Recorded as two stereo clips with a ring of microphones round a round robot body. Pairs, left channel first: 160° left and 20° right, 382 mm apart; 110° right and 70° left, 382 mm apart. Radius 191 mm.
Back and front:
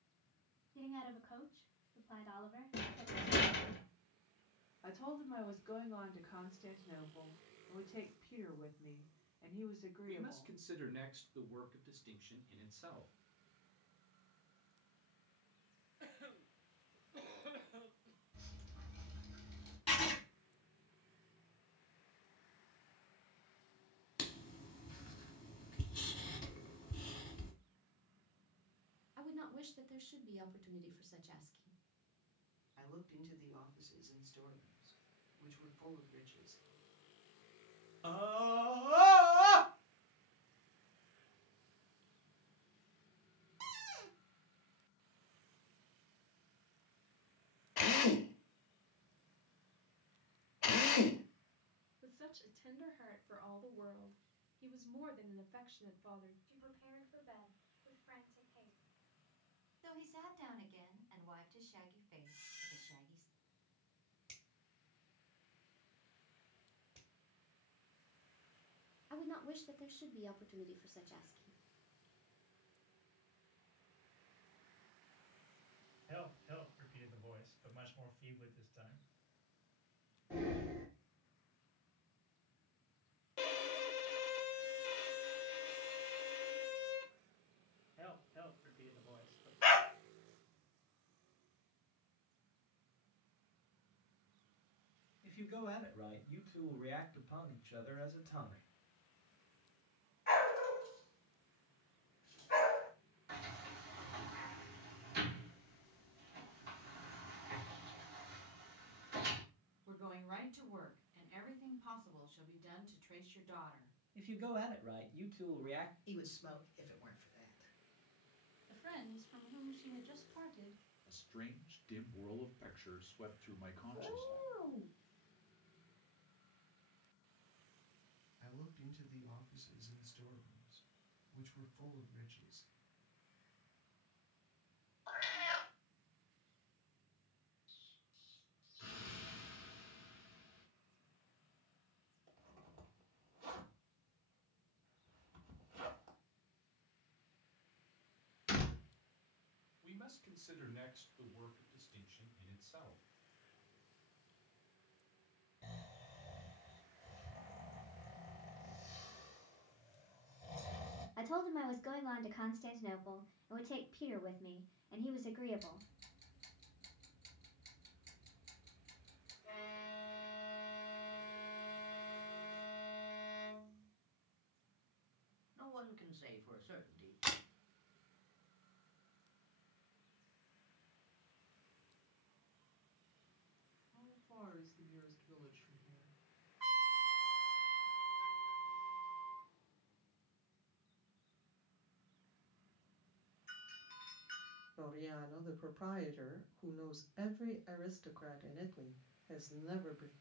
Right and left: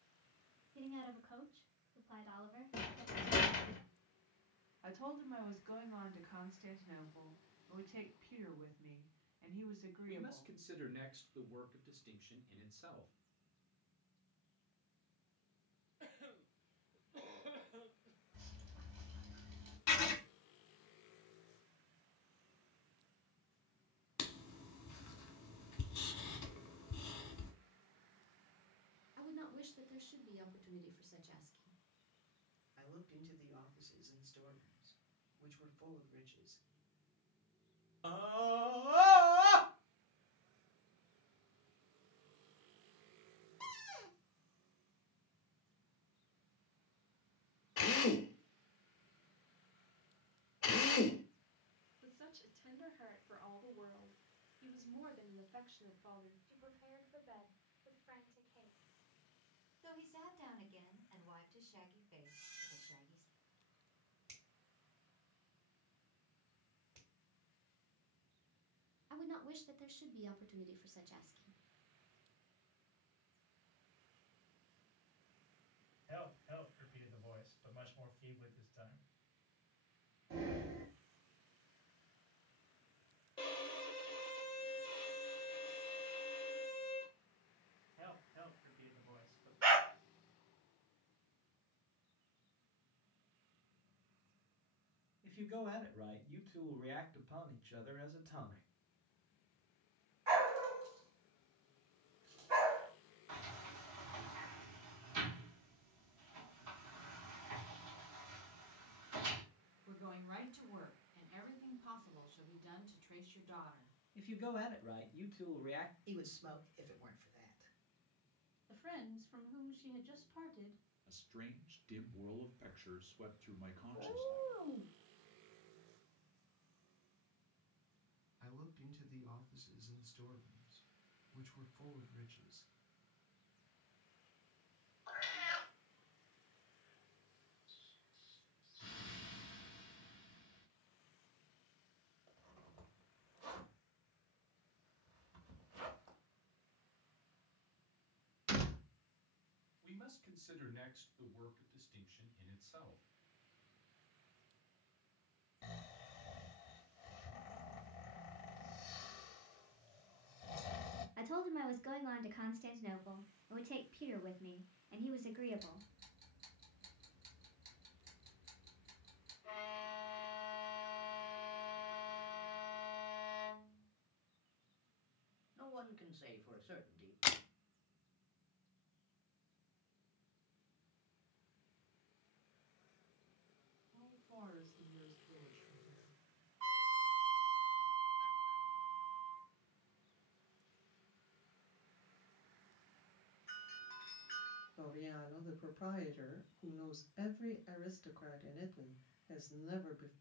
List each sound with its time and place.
0.8 s a woman speaking: 80° left, 1.5 m
2.7 s a rattle: 165° right, 0.8 m
4.8 s a woman speaking: 80° left, 1.0 m
10.1 s a man speaking: 20° left, 0.8 m
16.0 s a cough: 15° left, 0.7 m
18.3 s dripping: 40° left, 1.9 m
19.9 s writing: 130° right, 1.0 m
24.2 s writing: 140° right, 1.1 m
29.2 s a woman speaking: 20° left, 1.1 m
32.8 s a man speaking: 10° left, 1.8 m
38.0 s a scream: 15° left, 1.3 m
43.6 s a cupboard door: 25° right, 0.6 m
47.8 s a drill: 170° right, 0.6 m
52.0 s a woman speaking: 30° left, 1.2 m
56.5 s a woman speaking: 20° left, 1.8 m
59.8 s a woman speaking: 5° right, 1.6 m
62.2 s a squeak: 50° left, 1.8 m
64.3 s a finger snap: 50° left, 1.9 m
69.1 s a woman speaking: 75° left, 0.9 m
76.1 s a man speaking: 50° left, 2 m
80.3 s breathing: 60° left, 1.5 m
83.4 s a violin: 170° left, 0.6 m
88.0 s a man speaking: 70° left, 1.1 m
89.6 s a dog barking: 120° left, 1.0 m
95.2 s a man speaking: 125° left, 1.9 m
100.3 s a dog barking: 90° left, 1.5 m
103.3 s a sliding door: 35° left, 0.9 m
109.9 s a woman speaking: 25° left, 1.5 m
114.2 s a man speaking: 70° right, 0.7 m
116.1 s a man speaking: 105° left, 1.4 m
118.7 s a woman speaking: 15° right, 1.2 m
121.1 s a man speaking: 105° left, 0.7 m
123.9 s a cat meowing: 110° left, 0.7 m
128.4 s a man speaking: 45° left, 2.5 m
135.1 s a cat meowing: 170° right, 0.6 m
137.7 s an explosion: straight behind, 1.2 m
142.3 s a zipper: 40° left, 1.5 m
148.5 s a door slam: 100° left, 0.8 m
149.8 s a man speaking: 55° left, 2 m
155.6 s snoring: 130° right, 0.6 m
161.2 s a woman speaking: 90° left, 0.7 m
165.6 s ticking: 45° left, 2 m
169.4 s a violin: 130° right, 0.6 m
175.6 s a man speaking: 20° right, 1.3 m
177.2 s a camera shutter: 110° right, 0.5 m
183.9 s a woman speaking: 65° left, 2 m
186.6 s a trumpet: 5° right, 2.0 m
193.5 s a doorbell: 175° left, 1.1 m
194.8 s a woman speaking: 105° right, 0.8 m